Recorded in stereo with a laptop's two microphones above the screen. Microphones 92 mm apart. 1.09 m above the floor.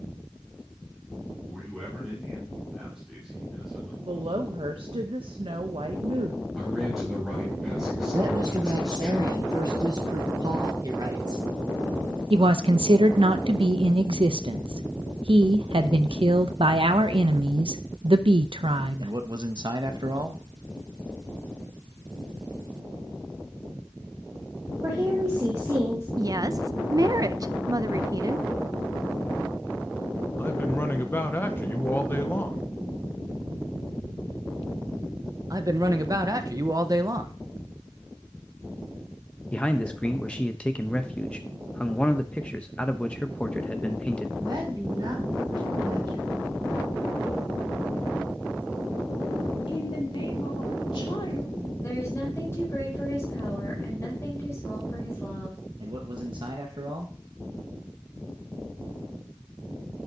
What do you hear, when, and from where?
1.4 s a man speaking: 5° right (ahead or behind), 3.5 m
4.1 s a woman speaking: 80° right, 0.7 m
6.6 s a man speaking: 5° right (ahead or behind), 6 m
8.1 s a woman speaking: 45° right (ahead or behind), 1.0 m
12.3 s a woman speaking: 80° right, 0.6 m
19.0 s a man speaking: 50° right (ahead or behind), 0.8 m
24.8 s a woman speaking: 35° right (ahead or behind), 1.3 m
26.2 s a woman speaking: 45° right (ahead or behind), 0.6 m
30.4 s a man speaking: 25° left (ahead or behind), 0.8 m
35.5 s a man speaking: 40° right (ahead or behind), 0.9 m
39.5 s a man speaking: 10° left (ahead or behind), 0.7 m
44.4 s a woman speaking: 55° right (ahead or behind), 4.5 m
49.7 s a woman speaking: 65° left (ahead or behind), 2.5 m
51.8 s a woman speaking: 30° left (ahead or behind), 3.5 m
55.8 s a man speaking: 60° right (ahead or behind), 1.2 m